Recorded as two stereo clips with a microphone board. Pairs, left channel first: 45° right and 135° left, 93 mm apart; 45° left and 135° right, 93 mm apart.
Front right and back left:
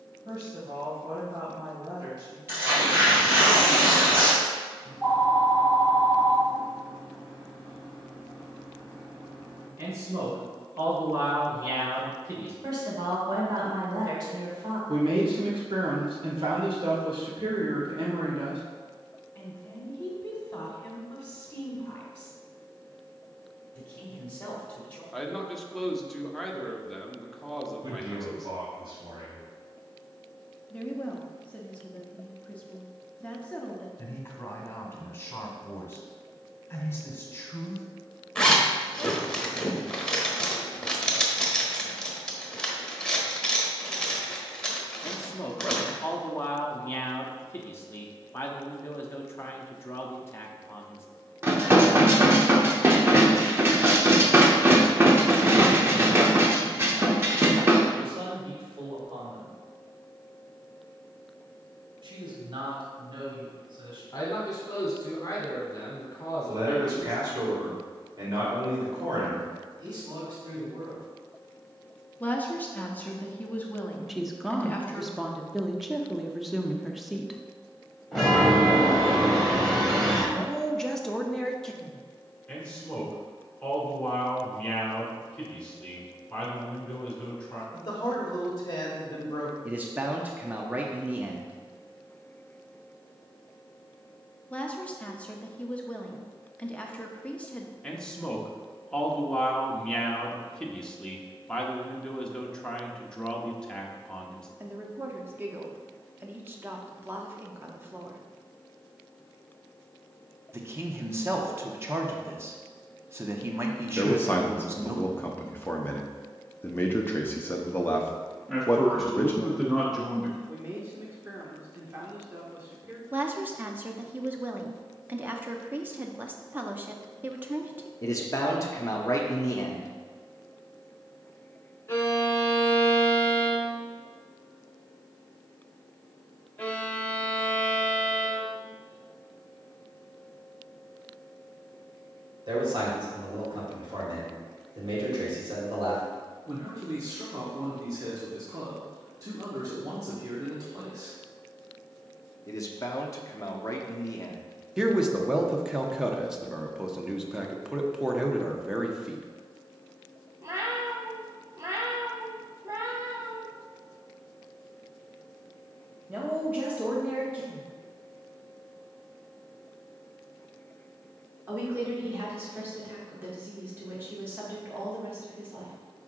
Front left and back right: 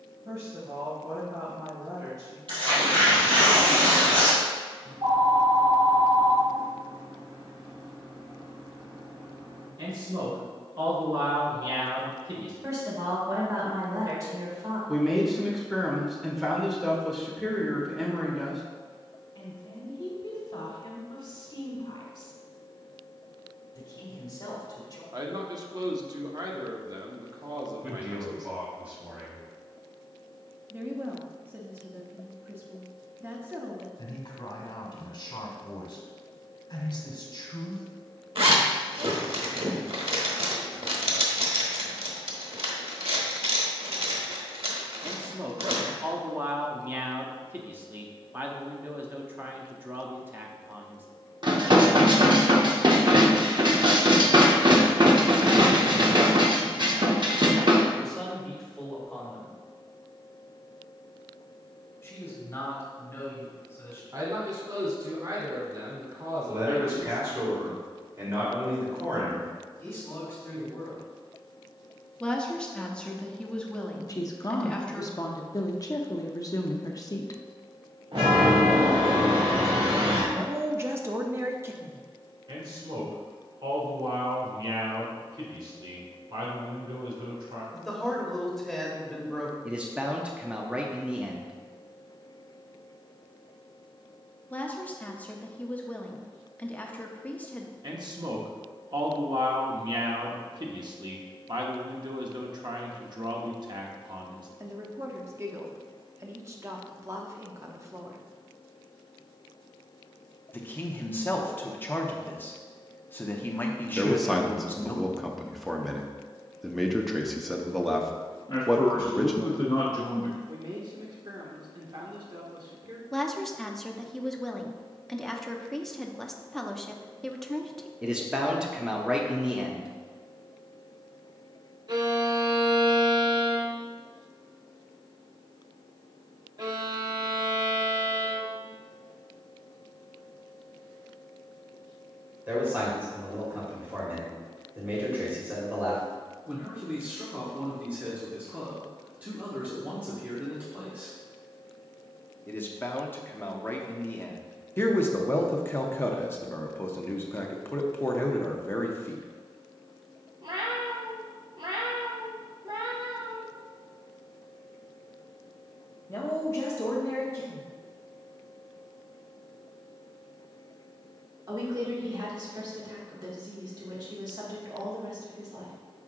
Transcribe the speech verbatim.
First of all, what about my letters? And smoke, all the while meowed piteously. First of all, what about my letter to your father? We made some experiments and found the stuff was superior to emery dust. And then he bethought him of steam pipes. The king himself took charge. I had not disclosed to either of them the cause of Good my deal of talk this morning. Very well, said Mister Redmond crisply. That settled it. Then he cried out in a sharp voice, and is this truth? And smoke, all the while meowed piteously by the window as though trying to draw the attack upon himself. The sun beat full upon them. She does not know you, says she. I had not disclosed to either of them the cause of the letter was passed over, and not only the coroner. Peace looks through the world. Lazarus answered that he was willing. She's gone, and after responded Billy, cheerfully resuming her seat. Oh, just ordinary kitten. And smoke, all the while meowed piteously by the window as though trying. The heart of little Ted had been broken. It is bound to come out right in the end. Lazarus answered that he was willing, and after a priest had... And smoke, all the while meowed piteously by the window as though trying to draw the attack upon himself. And the reporters giggled, and each dropped a blot of ink on the floor. The king himself took charge of this, so that he might be sure... There was silence in the whole company for a minute. Then Major Tracy said with a laugh, At what first, original... did not join me. We made some experiments and found the stuff was superior. Lazarus answered that he was willing, and after a priest had blessed the fellowship, they returned to... It is bound to come out right in the end. There was silence in the little company for a minute. Then Major Tracy said with a laugh, When Hercules struck off one of these heads with his club, two others at once appeared in its place. It is bound to come out right in the end. Here was the wealth of Calcutta, as the Mariposa news packet put it, poured out at our very feet. No, just ordinary kitten. A week later, he had his first attack of the disease to which he was subject all the rest of his life.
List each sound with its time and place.
0.2 s a woman speaking: 170° right, 2.5 m
2.5 s tearing paper: 160° right, 2.5 m
4.8 s a phone ringing: 150° right, 2.5 m
9.8 s a man speaking: 170° right, 2.5 m
12.6 s a woman speaking: 175° left, 2 m
14.9 s a man speaking: 135° left, 1.6 m
19.4 s a woman speaking: 20° left, 1.5 m
23.8 s a man speaking: 25° left, 1.5 m
25.1 s a man speaking: 130° right, 0.8 m
27.8 s a man speaking: 155° left, 2.5 m
30.7 s a woman speaking: 100° right, 0.8 m
34.0 s a man speaking: 15° left, 1.6 m
38.4 s a zipper: 125° right, 1.0 m
45.0 s a man speaking: 85° right, 0.8 m
51.4 s dishes clattering: 165° right, 0.8 m
58.0 s a man speaking: 130° left, 2 m
62.0 s a man speaking: 110° left, 2.5 m
64.1 s a man speaking: 90° right, 1.4 m
66.5 s a man speaking: 175° left, 2.5 m
69.8 s a man speaking: 110° left, 2.5 m
72.2 s a woman speaking: 15° right, 0.7 m
74.1 s a woman speaking: 45° left, 0.7 m
78.1 s a chime: 130° right, 2 m
80.3 s a woman speaking: 125° right, 0.7 m
82.5 s a man speaking: 120° right, 1.9 m
87.7 s a man speaking: 40° right, 1.1 m
89.7 s a man speaking: 170° left, 0.5 m
94.5 s a woman speaking: 5° left, 0.7 m
97.8 s a man speaking: 125° right, 0.9 m
104.6 s a woman speaking: 175° right, 0.8 m
110.5 s a man speaking: 95° left, 0.7 m
114.0 s a man speaking: 45° right, 0.6 m
118.5 s a man speaking: 45° left, 1.1 m
120.5 s a man speaking: 165° right, 1.3 m
123.1 s a woman speaking: 125° left, 0.5 m
128.0 s a man speaking: 60° right, 0.9 m
131.9 s a violin: 105° right, 1.0 m
136.6 s a violin: 110° right, 0.8 m
142.5 s a man speaking: 160° left, 2.5 m
146.5 s a man speaking: 160° left, 1.3 m
152.5 s a man speaking: 15° right, 0.7 m
154.8 s a man speaking: 60° left, 0.7 m
160.4 s a cat meowing: 170° right, 1.2 m
166.1 s a woman speaking: 75° left, 1.0 m
171.5 s a woman speaking: 165° right, 2.0 m